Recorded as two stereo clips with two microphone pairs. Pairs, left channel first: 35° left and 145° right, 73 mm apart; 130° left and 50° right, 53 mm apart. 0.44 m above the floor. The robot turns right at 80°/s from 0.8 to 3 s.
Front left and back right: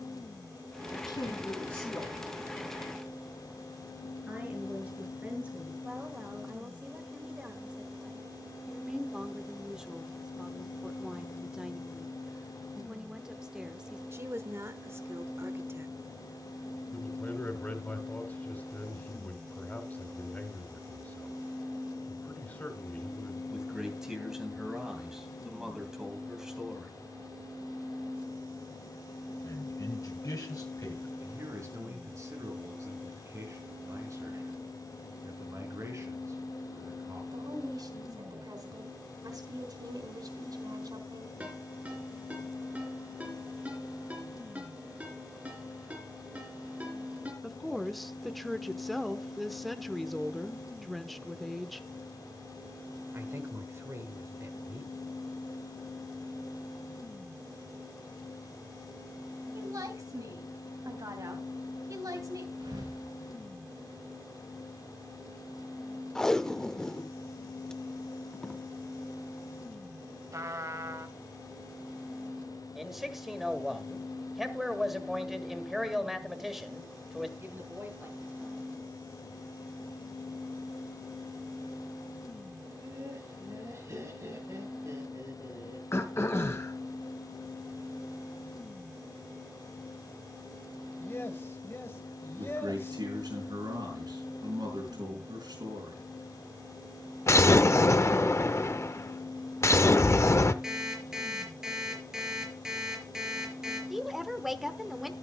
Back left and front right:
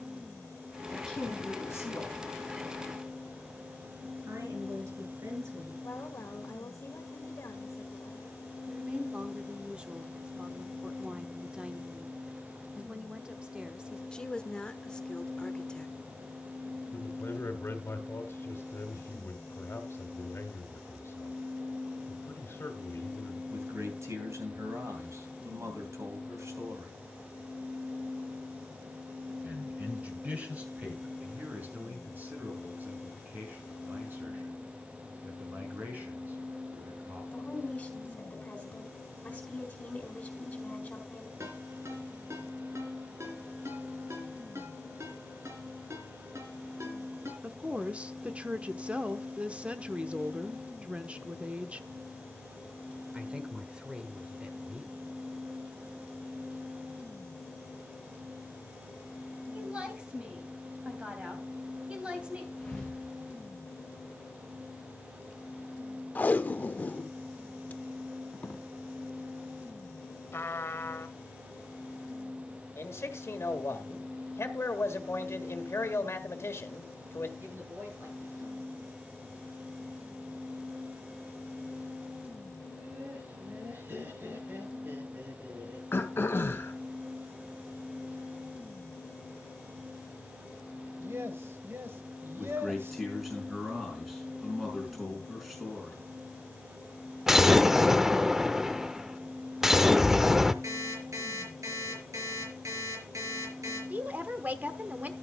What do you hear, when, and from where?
0.9 s a woman speaking: 40° left, 4.5 m; by 2.2 s 140° left, 4.5 m
4.3 s a woman speaking: 75° right, 6.5 m
5.8 s a woman speaking: 150° left, 1.5 m
8.7 s a woman speaking: 85° right, 0.9 m
14.1 s a woman speaking: 170° right, 1.0 m
16.9 s a man speaking: 95° left, 1.9 m
23.5 s a man speaking: 65° right, 3.5 m
29.4 s a man speaking: 5° left, 2.5 m
31.2 s a man speaking: 105° right, 5 m
37.3 s a woman speaking: 165° right, 4 m
41.4 s a ringtone: 80° right, 3 m
47.4 s a woman speaking: 50° right, 0.8 m
53.1 s a man speaking: 120° right, 1.5 m
59.5 s a woman speaking: 120° right, 3 m
62.6 s a thud: 150° right, 3 m
66.2 s tape being pulled: 105° left, 0.6 m
70.3 s a trumpet: 170° left, 0.5 m
72.8 s a man speaking: 125° left, 1.6 m
77.4 s a woman speaking: 90° right, 7.5 m
82.6 s laughter: 100° right, 6 m
85.9 s throat clearing: 85° left, 1.3 m
91.0 s a man speaking: 20° right, 1.5 m
92.4 s a man speaking: 140° right, 5 m
97.3 s an explosion: 30° left, 0.5 m
100.6 s an alarm clock: 65° right, 4.5 m
103.9 s a woman speaking: 60° right, 0.9 m